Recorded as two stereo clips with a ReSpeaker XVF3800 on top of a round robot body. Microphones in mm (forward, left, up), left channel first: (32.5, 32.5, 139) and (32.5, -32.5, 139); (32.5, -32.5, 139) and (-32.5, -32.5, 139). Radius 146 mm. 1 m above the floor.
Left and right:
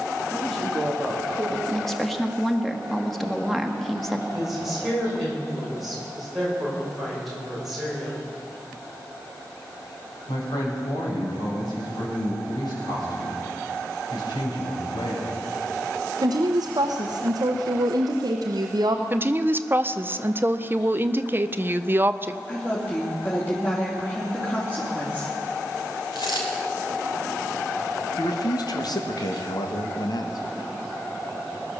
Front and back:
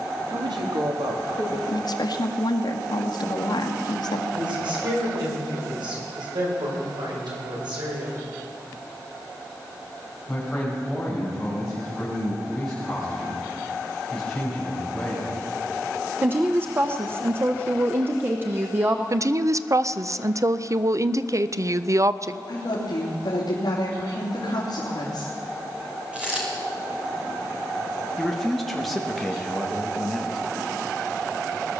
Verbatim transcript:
With an expression of wonder, almost of alarm, he said, "Is he scared if he is, is therefore confined to what's serious?" My friend Florian owns his Berlin police costume. He's changing his way. Continue this process until he will indicate to you the object. Continue this process until he will indicate to you the object. I loved you, but I did not apprehend the consequence. He refused to reciprocate, however, when asked.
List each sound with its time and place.
0.3 s a woman speaking: straight behind, 2.5 m
1.7 s a woman speaking: 5° left, 1.9 m
4.3 s a woman speaking: straight behind, 6 m
10.3 s a man speaking: 85° left, 6.5 m
16.2 s a woman speaking: 120° right, 0.8 m
19.1 s a woman speaking: 145° right, 0.7 m
22.5 s a woman speaking: 20° left, 3 m
26.1 s a dropped coin: 100° left, 0.8 m
28.2 s a man speaking: 90° left, 1.7 m